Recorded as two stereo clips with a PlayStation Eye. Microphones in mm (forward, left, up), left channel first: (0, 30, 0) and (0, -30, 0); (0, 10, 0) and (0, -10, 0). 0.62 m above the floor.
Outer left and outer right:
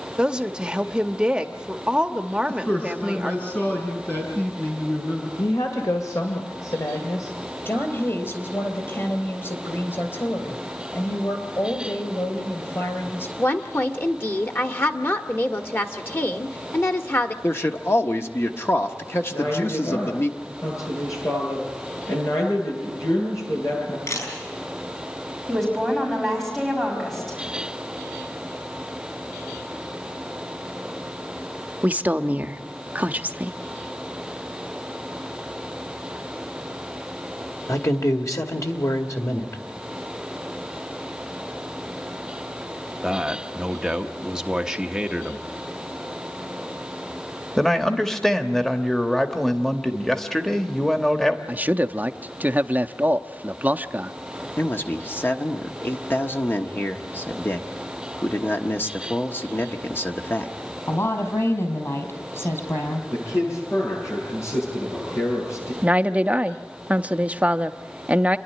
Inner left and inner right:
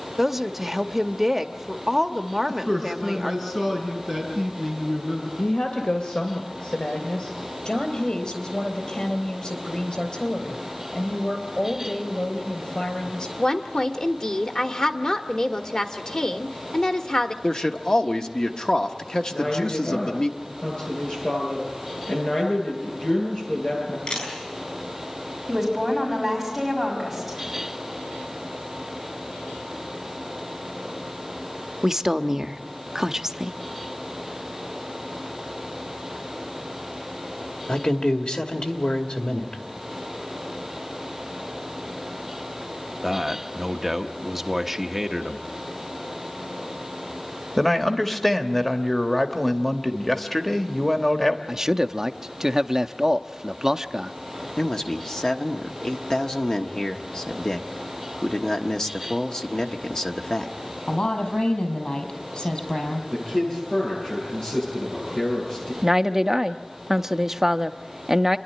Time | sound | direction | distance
0.2 | a woman speaking | 15° right (ahead or behind) | 0.9 m
2.5 | a man speaking | 25° left (ahead or behind) | 6 m
5.4 | a woman speaking | 75° left (ahead or behind) | 2 m
7.7 | a woman speaking | 45° left (ahead or behind) | 4 m
13.4 | a woman speaking | 40° left (ahead or behind) | 1.3 m
17.4 | a man speaking | 45° left (ahead or behind) | 1.1 m
19.3 | a woman speaking | 60° left (ahead or behind) | 9.5 m
24.1 | a camera shutter | 60° left (ahead or behind) | 8.5 m
25.5 | a woman speaking | 5° left (ahead or behind) | 5 m
31.8 | a woman speaking | 30° right (ahead or behind) | 0.8 m
37.7 | a man speaking | 65° left (ahead or behind) | 2 m
43.0 | a man speaking | 10° right (ahead or behind) | 1.1 m
47.6 | a man speaking | 5° left (ahead or behind) | 1.3 m
51.5 | a man speaking | 30° right (ahead or behind) | 0.6 m
54.6 | a man speaking | 35° left (ahead or behind) | 1.2 m
60.9 | a woman speaking | 45° left (ahead or behind) | 4 m
63.1 | a man speaking | 55° left (ahead or behind) | 9.5 m
65.8 | a woman speaking | 25° right (ahead or behind) | 0.6 m